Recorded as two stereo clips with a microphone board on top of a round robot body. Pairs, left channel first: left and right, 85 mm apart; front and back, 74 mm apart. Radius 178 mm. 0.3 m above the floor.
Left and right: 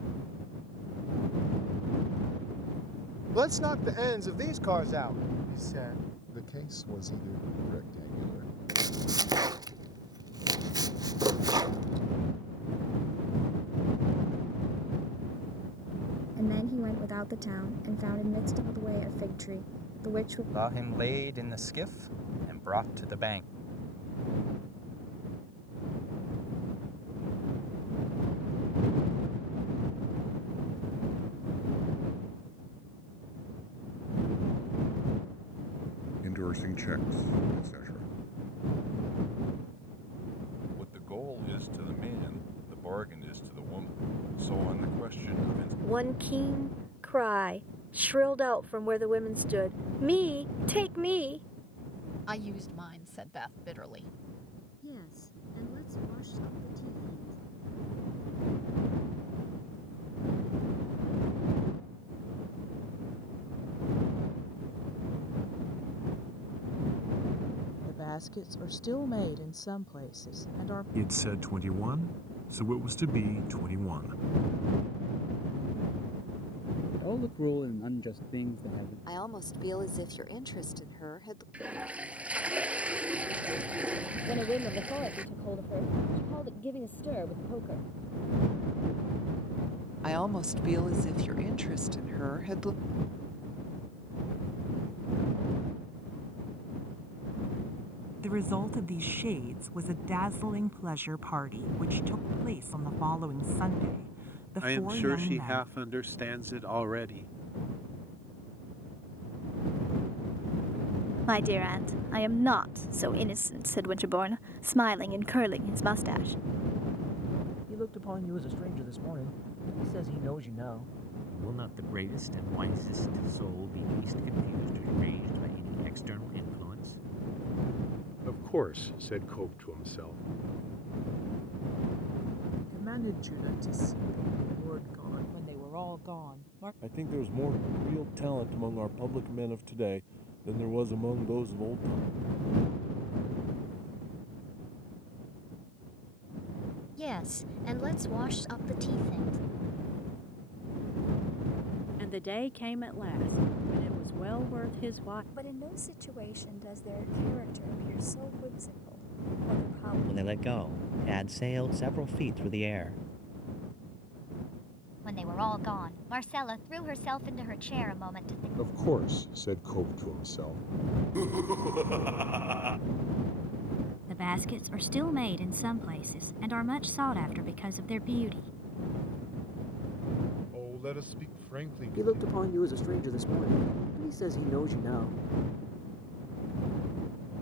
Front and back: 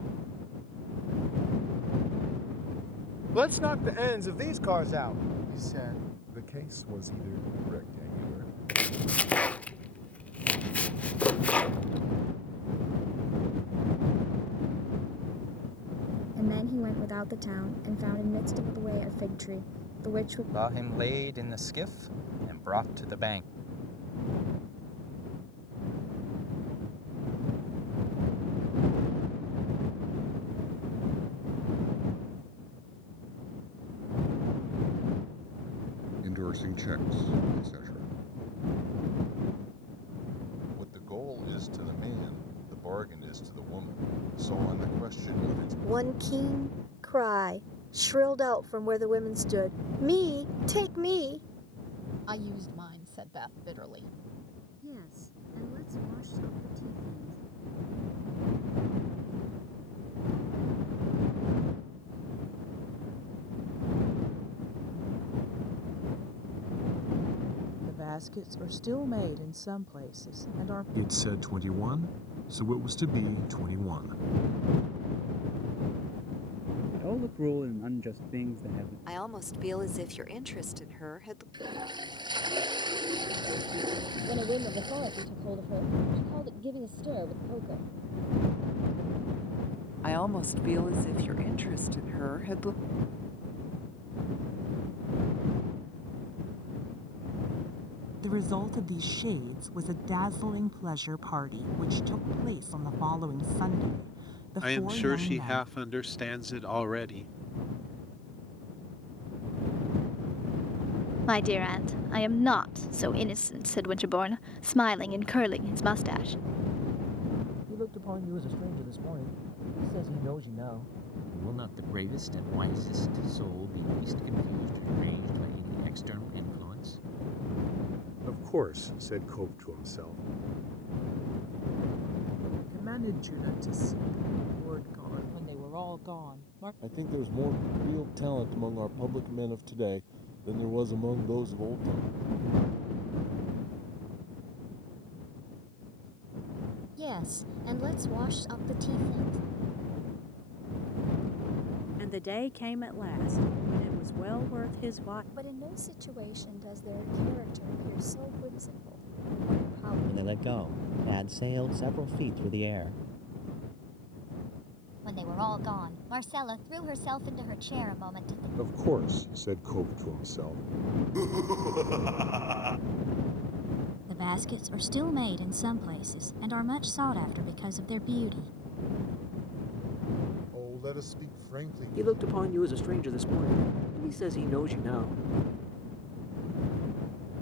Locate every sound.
3.4 s a man speaking: 110° right; by 6.1 s 140° right
6.3 s a man speaking: 125° left
8.7 s chopping: 70° right
16.4 s a woman speaking: 140° right
20.5 s a man speaking: 140° right
36.2 s a man speaking: 150° left
40.8 s a man speaking: 155° right
45.8 s a woman speaking: 160° right
52.3 s a woman speaking: straight behind
54.8 s a woman speaking: 135° left
67.9 s a woman speaking: 135° left
71.0 s a man speaking: 150° right
76.9 s a man speaking: 130° left
79.1 s a woman speaking: 95° left
81.5 s a toilet flushing: 165° right
84.3 s a woman speaking: 160° left
90.0 s a woman speaking: 20° right
98.2 s a woman speaking: 155° right
104.6 s a man speaking: 85° right
111.3 s a woman speaking: 60° right
117.7 s a man speaking: straight behind
121.3 s a man speaking: 145° right
128.3 s a man speaking: 160° left
132.6 s a woman speaking: 140° right
135.3 s a woman speaking: 145° right
136.8 s a man speaking: 150° right
147.0 s a woman speaking: 170° left
152.0 s a woman speaking: 35° left
155.3 s a woman speaking: 145° left
160.1 s a man speaking: straight behind
165.1 s a woman speaking: 165° left
168.6 s a man speaking: 135° left
171.2 s laughter: 145° right
174.1 s a woman speaking: 160° right
180.5 s a man speaking: 160° right
182.0 s a man speaking: 80° left